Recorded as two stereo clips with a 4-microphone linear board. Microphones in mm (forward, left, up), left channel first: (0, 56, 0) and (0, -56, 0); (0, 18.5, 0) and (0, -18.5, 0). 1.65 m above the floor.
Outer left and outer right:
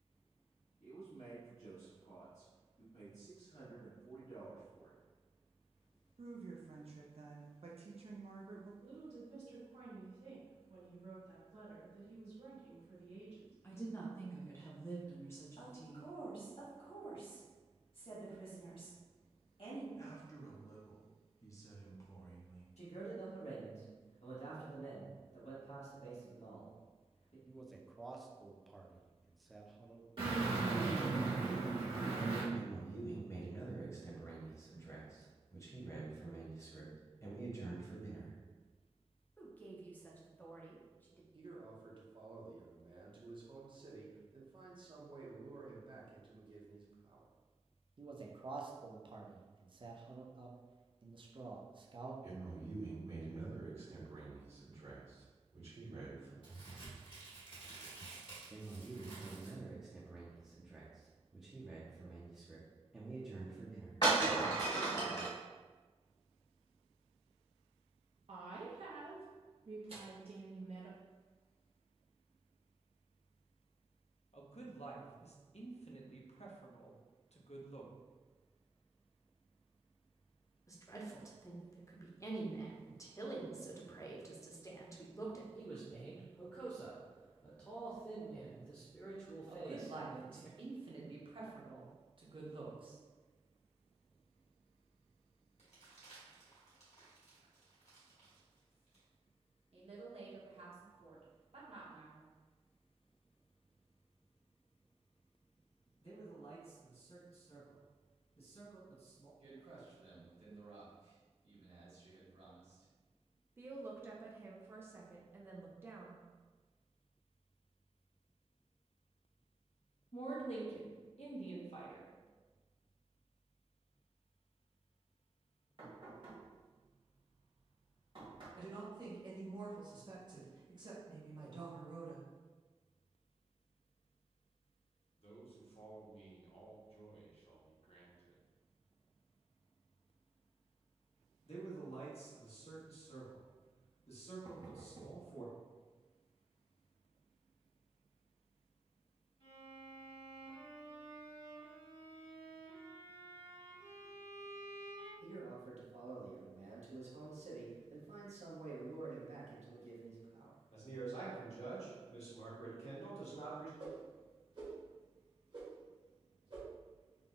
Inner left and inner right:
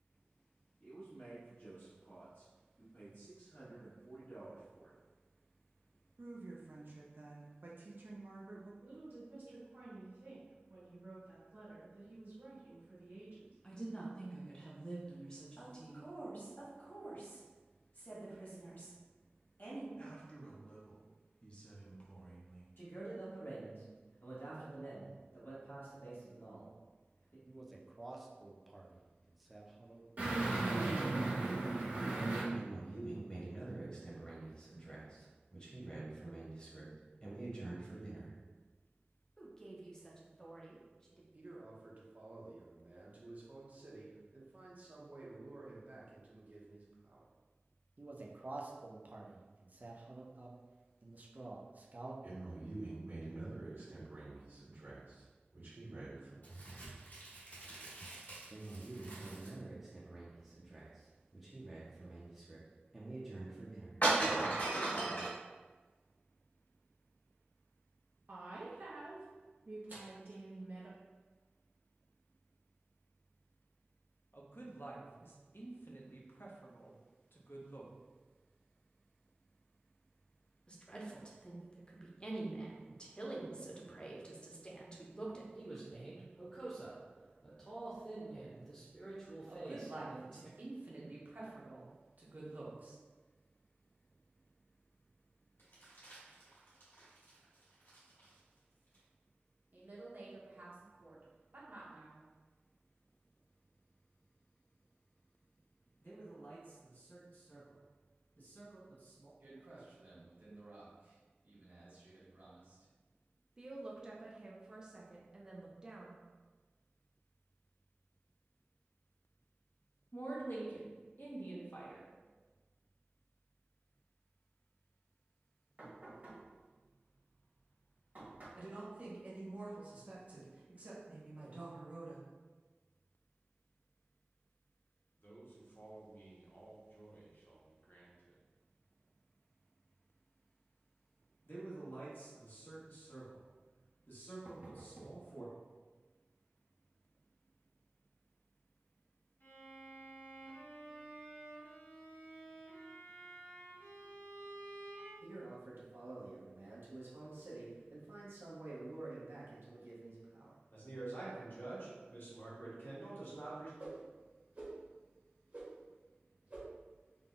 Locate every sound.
0.8 s a man speaking: 85° left, 1.2 m
6.2 s a woman speaking: 65° right (ahead or behind), 0.5 m
8.8 s a woman speaking: 85° right, 1.6 m
13.6 s a woman speaking: 20° left (ahead or behind), 0.5 m
15.6 s a woman speaking: 55° left (ahead or behind), 1.5 m
20.0 s a man speaking: 30° left (ahead or behind), 0.6 m
22.8 s a man speaking: 80° left, 1.2 m
27.5 s a man speaking: centre (ahead or behind), 0.5 m
30.2 s a drill: 50° right (ahead or behind), 1.7 m
32.5 s a man speaking: 25° left (ahead or behind), 1.0 m
39.4 s a woman speaking: 15° left (ahead or behind), 0.7 m
41.3 s a man speaking: 45° right (ahead or behind), 0.9 m
48.0 s a man speaking: 50° right (ahead or behind), 0.5 m
52.2 s a man speaking: 70° right (ahead or behind), 1.6 m
56.4 s a crack: 50° left (ahead or behind), 1.9 m
58.5 s a man speaking: 5° right (ahead or behind), 0.6 m
64.0 s breaking glass: 45° left (ahead or behind), 1.9 m
68.3 s a woman speaking: 65° right (ahead or behind), 0.7 m
69.9 s tearing paper: 60° right (ahead or behind), 1.1 m
74.3 s a man speaking: 75° left (ahead or behind), 0.7 m
80.7 s a woman speaking: 30° left (ahead or behind), 0.7 m
85.5 s a man speaking: 15° left (ahead or behind), 0.7 m
89.5 s a man speaking: 50° right (ahead or behind), 1.0 m
95.6 s crumpling: 85° left, 1.5 m
99.7 s a woman speaking: 60° right (ahead or behind), 1.2 m
106.0 s a man speaking: 65° left (ahead or behind), 1.9 m
109.4 s a man speaking: 65° right (ahead or behind), 1.9 m
113.6 s a woman speaking: 20° right (ahead or behind), 0.5 m
120.1 s a woman speaking: 70° left (ahead or behind), 0.8 m
125.8 s knocking: 50° right (ahead or behind), 1.4 m
128.6 s a woman speaking: 40° right (ahead or behind), 1.2 m
135.2 s a man speaking: 60° left (ahead or behind), 1.0 m
141.4 s a man speaking: 65° left (ahead or behind), 1.4 m
144.4 s knocking: 40° right (ahead or behind), 0.7 m
149.4 s a violin: 75° left (ahead or behind), 1.8 m
155.2 s a man speaking: 85° right, 1.0 m
160.7 s a man speaking: 75° left (ahead or behind), 1.6 m
163.8 s a whoosh: 45° right (ahead or behind), 1.2 m